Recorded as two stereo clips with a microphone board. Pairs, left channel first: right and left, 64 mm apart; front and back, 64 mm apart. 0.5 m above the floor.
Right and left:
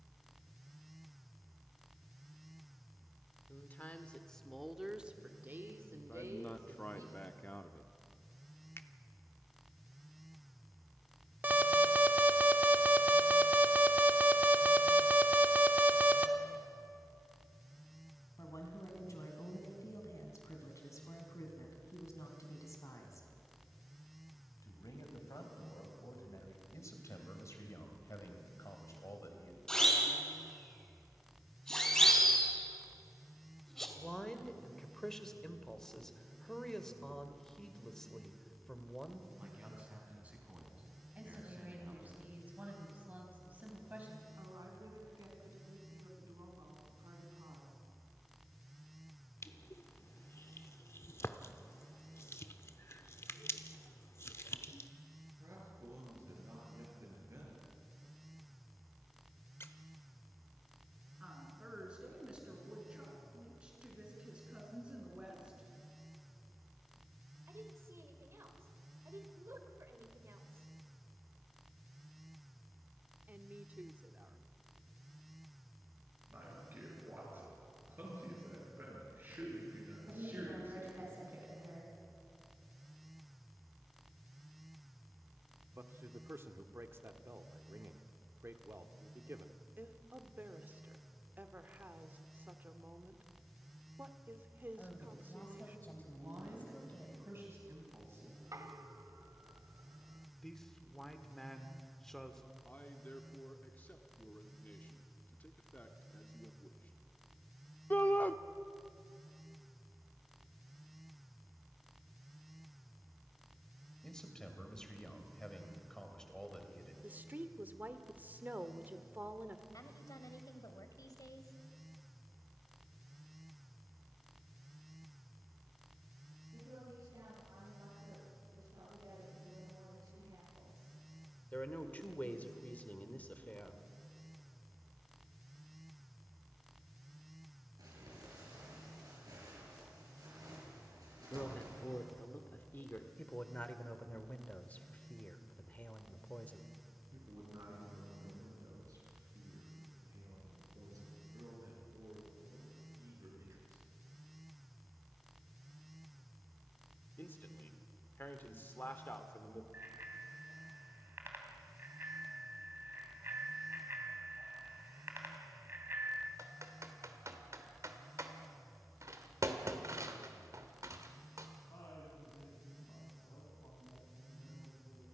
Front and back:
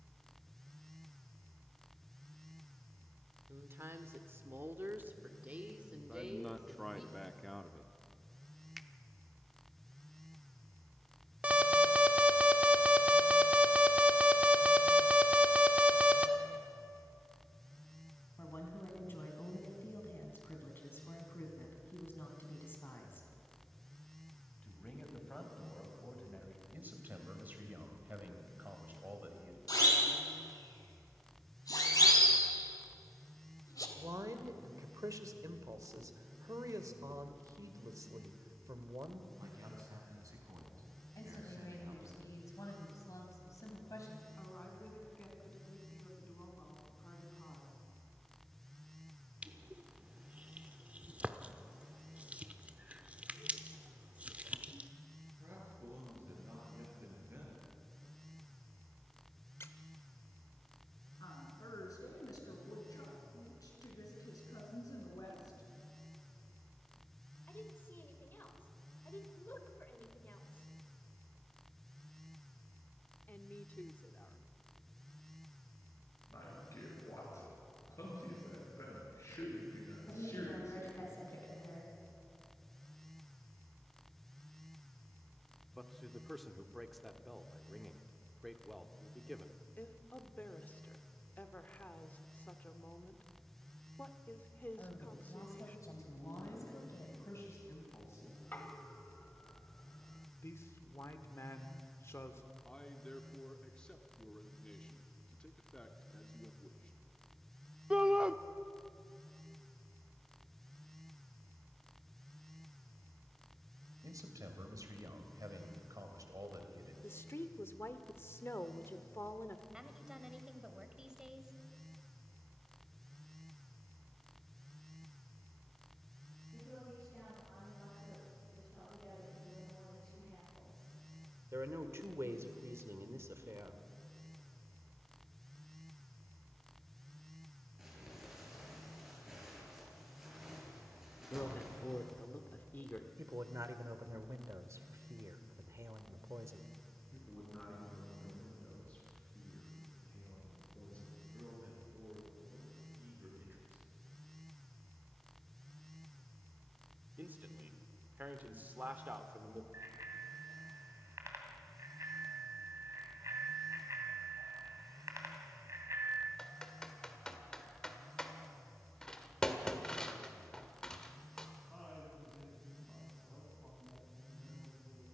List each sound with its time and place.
3.5 s a woman speaking: 140° right, 1.6 m; by 7.0 s 95° left, 2 m
6.0 s a man speaking: 85° right, 0.7 m
8.8 s a finger snap: 95° right, 0.7 m
11.4 s an alarm: 125° left, 0.9 m
18.4 s a woman speaking: 55° right, 3.5 m
24.6 s a man speaking: 70° right, 3.5 m
26.7 s a man speaking: 120° right, 3 m
29.7 s a siren: 10° right, 5 m; by 33.9 s 5° right, 2.5 m
34.0 s a man speaking: 170° right, 1.7 m
39.4 s a man speaking: 160° left, 4.5 m
41.1 s a woman speaking: 25° left, 4 m
44.3 s a woman speaking: 65° left, 4 m
49.4 s crushing: 120° right, 0.9 m
55.4 s a man speaking: 130° left, 7 m
59.6 s a squeak: 45° right, 0.8 m
61.2 s a woman speaking: 15° left, 5 m
67.5 s a woman speaking: 50° left, 2.5 m
73.3 s a woman speaking: 45° left, 0.9 m
76.3 s a man speaking: 35° left, 8 m
80.1 s a woman speaking: 40° left, 5.5 m
85.7 s a man speaking: 90° left, 1.1 m
89.8 s a woman speaking: 50° left, 1.2 m
94.8 s a woman speaking: 30° right, 3 m
96.2 s a man speaking: 40° left, 3 m
98.4 s knocking: 60° left, 1.5 m
100.4 s a man speaking: 5° right, 1.6 m
102.7 s a man speaking: 60° right, 1.3 m
107.9 s a shout: 120° right, 0.8 m
114.0 s a man speaking: 170° right, 2.5 m
117.0 s a woman speaking: 35° left, 1.1 m
119.7 s a woman speaking: 100° right, 1.9 m
126.5 s a woman speaking: 75° left, 8.5 m
131.5 s a woman speaking: 150° right, 1.6 m
137.8 s crumpling: 100° left, 7.5 m
141.2 s a man speaking: 45° right, 1.1 m
143.2 s a man speaking: 155° right, 1.3 m
147.1 s a man speaking: 70° left, 6.5 m
151.3 s a man speaking: 125° left, 8 m
157.2 s a man speaking: 135° right, 1.6 m
159.7 s a bicycle bell: 145° left, 2.5 m
166.4 s typing on a keyboard: 75° left, 1.6 m
171.7 s a woman speaking: 85° right, 4 m